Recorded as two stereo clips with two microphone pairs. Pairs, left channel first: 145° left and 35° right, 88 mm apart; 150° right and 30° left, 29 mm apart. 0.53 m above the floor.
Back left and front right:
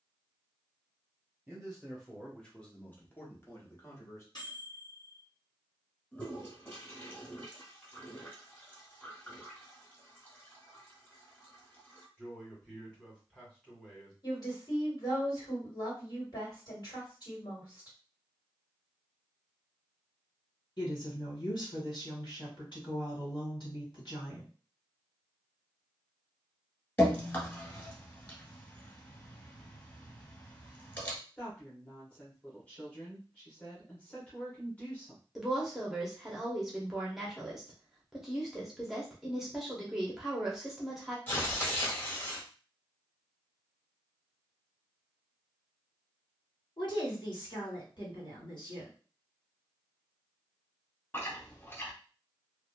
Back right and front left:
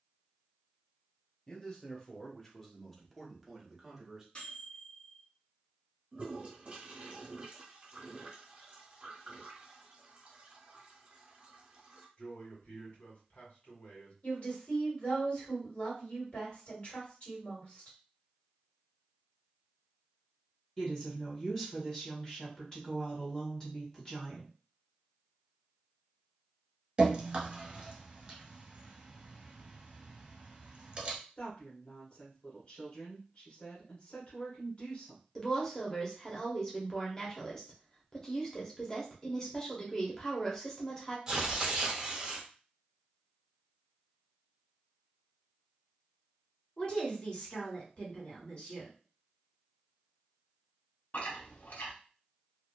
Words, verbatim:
In this therefore, which was the most important point of the controversy, joy appeared to have passed away as You've deceived those who love you best and trust you most. It is of no use for this young shepherd to go out alone to meet the giant. "Stop your nonsense, little children," she said, "and set to work and do something." The Bolsovers had always been born naturalists, but Eustace possessed in a special degree the power of systematizing. What is the Scarlet Pimpernel, monsieur?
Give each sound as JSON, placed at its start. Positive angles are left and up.
{"t": 1.5, "sound": "a man speaking", "azimuth_deg": -110, "distance_m": 0.9}
{"t": 4.3, "sound": "a microwave", "azimuth_deg": 160, "distance_m": 1.4}
{"t": 6.1, "sound": "a toilet flushing", "azimuth_deg": 80, "distance_m": 1.0}
{"t": 12.2, "sound": "a man speaking", "azimuth_deg": -140, "distance_m": 1.7}
{"t": 14.2, "sound": "a woman speaking", "azimuth_deg": 170, "distance_m": 2.0}
{"t": 20.8, "sound": "a woman speaking", "azimuth_deg": 140, "distance_m": 1.5}
{"t": 27.0, "sound": "dripping", "azimuth_deg": 85, "distance_m": 1.4}
{"t": 31.4, "sound": "a woman speaking", "azimuth_deg": -150, "distance_m": 1.0}
{"t": 35.4, "sound": "a woman speaking", "azimuth_deg": -115, "distance_m": 0.8}
{"t": 41.3, "sound": "tearing paper", "azimuth_deg": 85, "distance_m": 1.3}
{"t": 46.8, "sound": "a woman speaking", "azimuth_deg": 160, "distance_m": 1.8}
{"t": 51.1, "sound": "chewing", "azimuth_deg": -155, "distance_m": 0.6}